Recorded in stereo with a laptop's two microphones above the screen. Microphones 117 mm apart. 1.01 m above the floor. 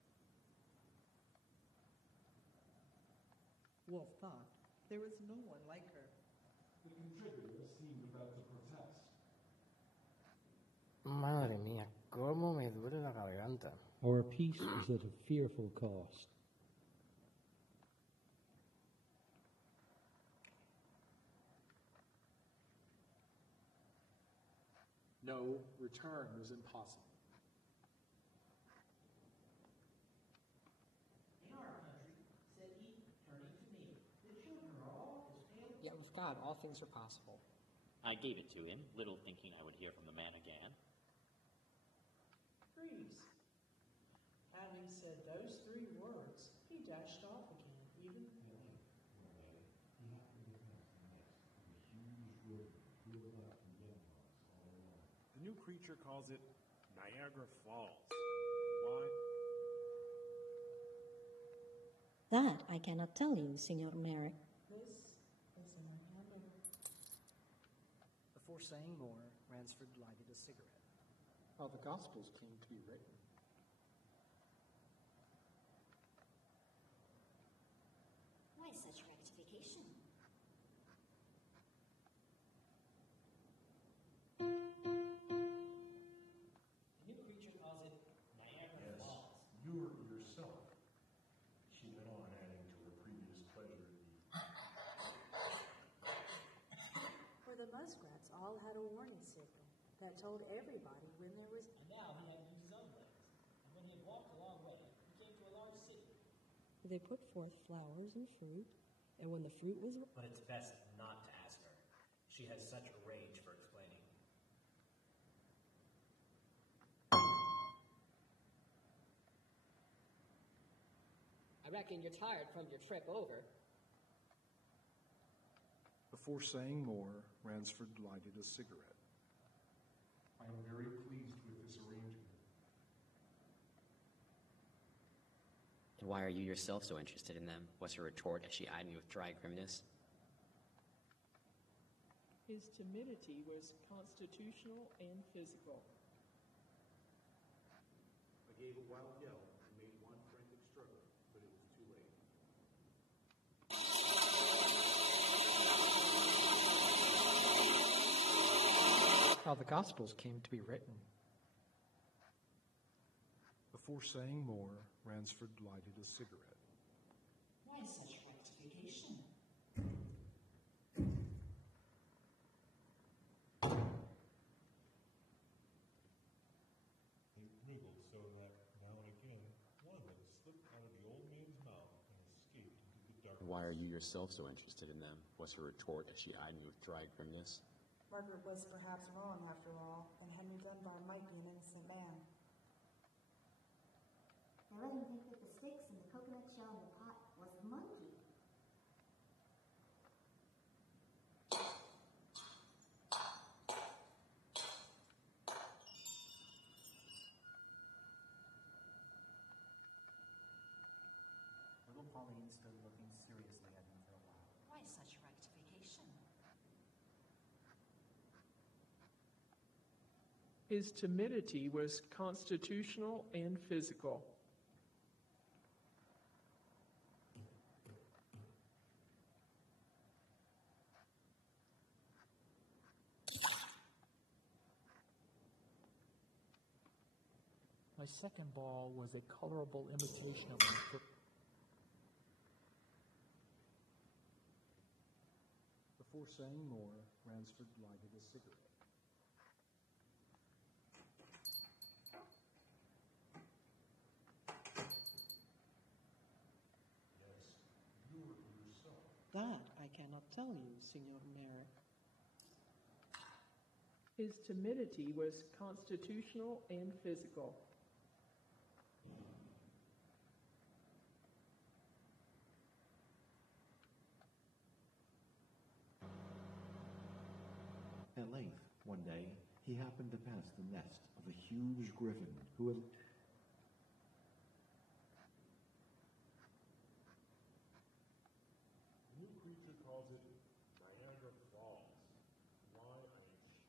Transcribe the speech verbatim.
Wolf thought there was no one like her. The contributor seemed about to protest. Madre mía, cómo me duele la garganta. Our peace is at a fearful cost. No return was impossible. In our country, said he, turning to me, the children are all as pale. Yet with God, all things are possible. I gave it to him, little thinking I would hear from the man again. Freeze. Having said those three words, he dashed off again, even feeling. He had to get next to a huge river, filled up and yellow all along. The new creature calls it Niagara Falls. Why? That I cannot tell you, Signor Merrick. This is in my hand. Before saying more, Ransford lighted a cigarette. How the Gospels came to be written. Why such rectification? The new creature calls it Niagara Falls. Yes, you're yourself. She went on, adding to her previous pleasure. For the muskrats all had a warning signal that told everybody when there was... And now he had to use his own legs. And when he had walked a long way, he came to a large city. They put forth flowers and fruit, and when the fruit was... But it's best not to ask her. She has such a rage for explaining. I reckon you're tired from your trip over. Before saying more, Ransford lighted a cigarette. I am very pleased with this arrangement. And why are you yourself so interested in them? Was her retort as she eyed me with dry grimness. His timidity was constitutional and physical. I gave a wild yell and made one frantic struggle, but it was too late. How the Gospels came to be written. Before saying more, Ransford lighted a cigarette. Why such rectification? They wriggled so that now and again one of them slipped out of the old man's mouth and escaped into the darkness. Why are you yourself so interested in them? Was her retort as she eyed me with dry grimness. Margaret was perhaps wrong after all, and Henry Dunbar might be an innocent man. I let him think that the sticks and the coconut shell in the pot was the monkey. Little Pauline stood looking seriously at him for a while. Why such rectification? His timidity was constitutional and physical. My second ball was a colorable imitation of my first. Before saying more, Ransford lighted a cigarette. Yes, you were yourself. That I cannot tell you, Signor Merrick. His timidity was constitutional and physical. At length, one day, he happened to pass the nest of a huge griffin who had... The new creature calls it Niagara Falls. Why, I am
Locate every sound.
3.9 s a woman speaking: 35° right (ahead or behind), 1.1 m; by 6.2 s 10° right (ahead or behind), 2.5 m
6.8 s a man speaking: 45° left (ahead or behind), 10 m
11.1 s a cough: 30° left (ahead or behind), 0.6 m
14.0 s a man speaking: 70° right (ahead or behind), 0.5 m
20.4 s a finger snap: 20° left (ahead or behind), 3 m
25.2 s a man speaking: 30° right (ahead or behind), 1.5 m
31.4 s a man speaking: 5° right (ahead or behind), 8.5 m
35.8 s a man speaking: 50° left (ahead or behind), 1.6 m
38.0 s a man speaking: 55° right (ahead or behind), 1.3 m
42.8 s a woman speaking: 40° left (ahead or behind), 5 m
48.4 s a man speaking: 60° left (ahead or behind), 7 m
55.3 s a man speaking: 20° right (ahead or behind), 1.0 m
58.1 s a clink: 10° right (ahead or behind), 1.0 m
62.3 s a woman speaking: 60° right (ahead or behind), 1.0 m
64.7 s a woman speaking: 45° left (ahead or behind), 6 m
66.6 s a dropped coin: 35° right (ahead or behind), 0.9 m
68.3 s a man speaking: 20° left (ahead or behind), 1.1 m
71.6 s a man speaking: 35° right (ahead or behind), 1.5 m
78.6 s a woman speaking: 80° left, 4 m
84.4 s a piano: 60° left (ahead or behind), 2.5 m
87.0 s a man speaking: 60° left (ahead or behind), 6.5 m
88.8 s a man speaking: 15° left (ahead or behind), 6 m
94.3 s breathing: 40° left (ahead or behind), 4.5 m
97.5 s a woman speaking: 25° left (ahead or behind), 4 m
101.8 s a man speaking: 50° left (ahead or behind), 6 m
106.8 s a woman speaking: 65° right (ahead or behind), 0.7 m
110.2 s a man speaking: 25° left (ahead or behind), 4 m
117.1 s a piano: 30° left (ahead or behind), 1.0 m
121.6 s a man speaking: 60° right (ahead or behind), 1.5 m
126.1 s a man speaking: 20° right (ahead or behind), 1.1 m
130.4 s a man speaking: 5° left (ahead or behind), 6.5 m
136.0 s a man speaking: centre (ahead or behind), 1.2 m
142.5 s a woman speaking: 75° left (ahead or behind), 1.2 m
148.5 s a man speaking: 20° right (ahead or behind), 3.5 m
153.7 s sawing: 60° right (ahead or behind), 1.1 m
159.4 s a man speaking: 5° right (ahead or behind), 1.1 m
163.7 s a man speaking: 20° left (ahead or behind), 0.6 m
167.7 s a woman speaking: 85° left, 8.5 m
169.8 s a thud: 25° left (ahead or behind), 6.5 m
173.6 s a door slam: 35° left (ahead or behind), 2.5 m
177.3 s a man speaking: 75° left (ahead or behind), 4.5 m
183.4 s a man speaking: 40° left (ahead or behind), 0.9 m
188.1 s a woman speaking: 45° left (ahead or behind), 4 m
194.7 s a woman speaking: 30° left (ahead or behind), 9.5 m
201.5 s hammering: 45° left (ahead or behind), 7 m
205.8 s a chime: 45° left (ahead or behind), 1.8 m
207.4 s a flute: 45° left (ahead or behind), 2.5 m
211.9 s a man speaking: 20° left (ahead or behind), 5 m
214.7 s a woman speaking: centre (ahead or behind), 5 m
220.7 s a woman speaking: 10° left (ahead or behind), 1.0 m
227.3 s knocking: 70° left (ahead or behind), 7.5 m
233.3 s a splash: 50° left (ahead or behind), 1.9 m
238.0 s a man speaking: 40° right (ahead or behind), 0.6 m
240.0 s a pop: 80° left, 5 m
246.0 s a man speaking: 35° left (ahead or behind), 1.3 m
250.9 s a bell: 20° right (ahead or behind), 0.6 m
257.1 s a man speaking: 45° left (ahead or behind), 6.5 m
259.3 s a woman speaking: 75° right (ahead or behind), 1.1 m
262.4 s a pop: 20° right (ahead or behind), 7.5 m
264.2 s a woman speaking: 15° left (ahead or behind), 1.4 m
269.0 s an explosion: 75° left (ahead or behind), 9.5 m
276.0 s a microwave: 10° right (ahead or behind), 0.7 m
278.2 s a man speaking: 25° right (ahead or behind), 1.3 m
282.9 s tapping: 80° left, 9.5 m
289.1 s a man speaking: 40° left (ahead or behind), 4 m